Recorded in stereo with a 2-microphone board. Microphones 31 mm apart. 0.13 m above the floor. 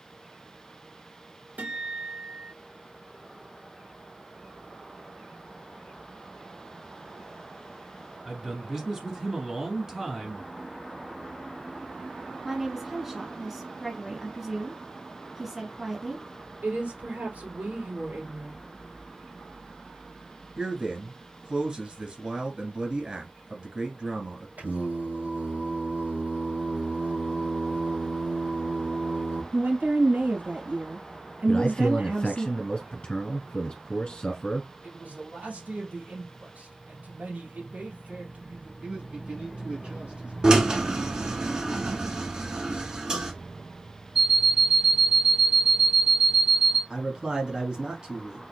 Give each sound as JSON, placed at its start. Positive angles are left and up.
{"t": 1.6, "sound": "a guitar", "side_deg": -85, "distance_m": 2.5}
{"t": 8.2, "sound": "a man speaking", "side_deg": -15, "distance_m": 1.2}
{"t": 12.4, "sound": "a woman speaking", "side_deg": -10, "distance_m": 1.1}
{"t": 16.6, "sound": "a woman speaking", "side_deg": -60, "distance_m": 3.5}
{"t": 20.6, "sound": "a man speaking", "side_deg": -30, "distance_m": 1.3}
{"t": 24.6, "sound": "singing", "side_deg": -75, "distance_m": 3.0}
{"t": 29.5, "sound": "a woman speaking", "side_deg": -65, "distance_m": 2.5}
{"t": 31.5, "sound": "a man speaking", "side_deg": 30, "distance_m": 1.4}
{"t": 34.8, "sound": "a man speaking", "side_deg": -55, "distance_m": 3.0}
{"t": 38.8, "sound": "a man speaking", "side_deg": -45, "distance_m": 2.0}
{"t": 40.4, "sound": "a drill", "side_deg": -25, "distance_m": 0.8}
{"t": 44.1, "sound": "an alarm clock", "side_deg": -25, "distance_m": 0.6}
{"t": 46.9, "sound": "a man speaking", "side_deg": -25, "distance_m": 1.5}